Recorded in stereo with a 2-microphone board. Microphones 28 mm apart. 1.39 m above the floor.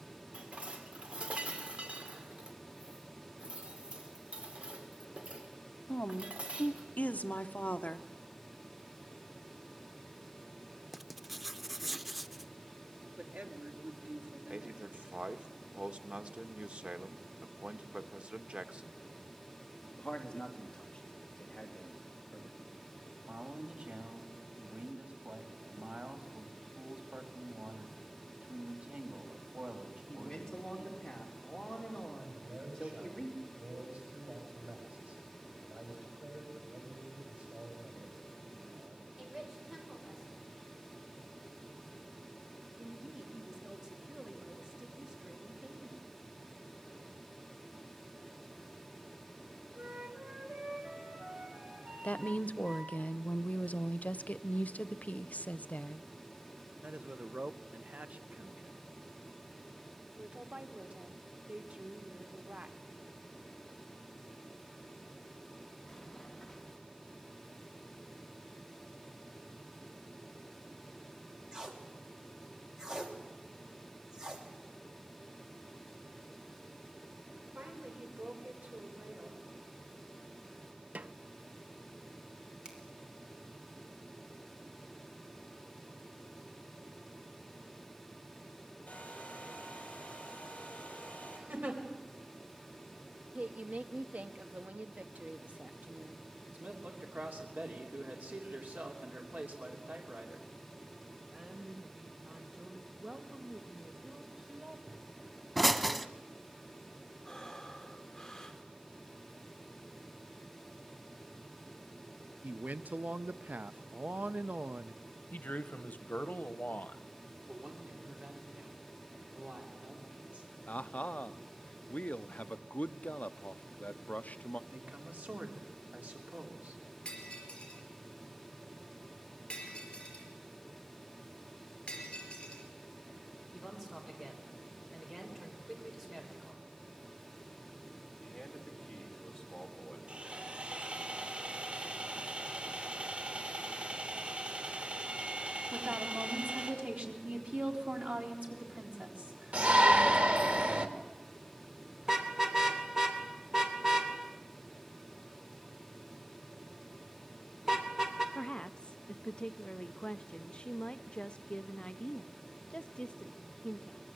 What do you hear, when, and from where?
0.3 s dishes clattering: 45° right (ahead or behind), 3 m
5.9 s a woman speaking: 65° left (ahead or behind), 0.9 m
10.9 s writing: 5° right (ahead or behind), 0.6 m
13.2 s a woman speaking: 80° right, 2.5 m
14.5 s a man speaking: 45° right (ahead or behind), 1.2 m
20.0 s a man speaking: 25° left (ahead or behind), 3 m
23.3 s a man speaking: 55° right (ahead or behind), 3 m
30.1 s a man speaking: 15° left (ahead or behind), 3 m
32.3 s a man speaking: 65° right (ahead or behind), 9 m
39.2 s a woman speaking: 15° right (ahead or behind), 6 m
42.8 s a woman speaking: 25° right (ahead or behind), 2.5 m
49.8 s a flute: 60° right (ahead or behind), 6.5 m
52.0 s a woman speaking: 60° left (ahead or behind), 0.7 m
56.8 s a man speaking: 65° right (ahead or behind), 0.9 m
60.1 s a woman speaking: 55° right (ahead or behind), 1.6 m
65.9 s a sliding door: 10° left (ahead or behind), 1.0 m
71.5 s tape being pulled: 20° right (ahead or behind), 3 m
77.5 s a woman speaking: 80° right, 6.5 m
81.0 s a snare drum: 60° right (ahead or behind), 0.5 m
82.7 s a finger snap: 30° right (ahead or behind), 3.5 m
88.9 s a hair dryer: 60° left (ahead or behind), 6.5 m
91.5 s a giggle: 70° right (ahead or behind), 3 m
93.3 s a woman speaking: 65° right (ahead or behind), 1.0 m
96.5 s a man speaking: 75° right (ahead or behind), 3 m
101.3 s a woman speaking: 40° right (ahead or behind), 1.5 m
104.9 s a pop: centre (ahead or behind), 0.9 m
107.2 s breathing: 20° left (ahead or behind), 2.0 m
112.4 s a man speaking: 75° right (ahead or behind), 0.5 m
115.3 s a man speaking: 80° left, 1.1 m
117.5 s a woman speaking: 50° right (ahead or behind), 4 m
120.7 s a man speaking: 65° left (ahead or behind), 0.6 m
124.7 s a woman speaking: 80° right, 3.5 m
127.0 s breaking glass: 35° left (ahead or behind), 5 m
133.5 s a man speaking: 5° right (ahead or behind), 5 m
138.2 s a man speaking: 15° left (ahead or behind), 5 m
140.1 s sawing: 45° right (ahead or behind), 3.5 m
145.7 s a woman speaking: 75° right (ahead or behind), 3.5 m
149.5 s a shout: 60° right (ahead or behind), 2.5 m
152.0 s a car horn: 20° right (ahead or behind), 2.5 m
158.3 s a woman speaking: 35° left (ahead or behind), 0.6 m